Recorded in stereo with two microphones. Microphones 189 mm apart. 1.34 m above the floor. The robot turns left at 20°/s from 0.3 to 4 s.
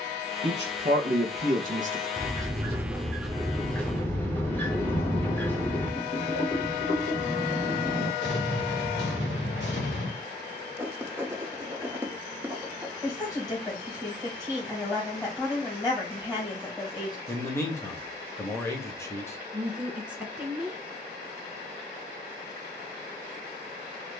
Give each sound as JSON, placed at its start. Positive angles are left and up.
{"t": 0.4, "sound": "a man speaking", "azimuth_deg": -105, "distance_m": 1.2}
{"t": 2.2, "sound": "a sliding door", "azimuth_deg": -155, "distance_m": 0.8}
{"t": 4.9, "sound": "a splash", "side_deg": 75, "distance_m": 1.7}
{"t": 8.2, "sound": "an explosion", "side_deg": 80, "distance_m": 1.4}
{"t": 10.8, "sound": "writing", "side_deg": -10, "distance_m": 0.6}
{"t": 13.0, "sound": "a woman speaking", "side_deg": 20, "distance_m": 1.8}
{"t": 17.3, "sound": "a man speaking", "side_deg": 15, "distance_m": 0.9}
{"t": 19.5, "sound": "a woman speaking", "side_deg": -10, "distance_m": 1.1}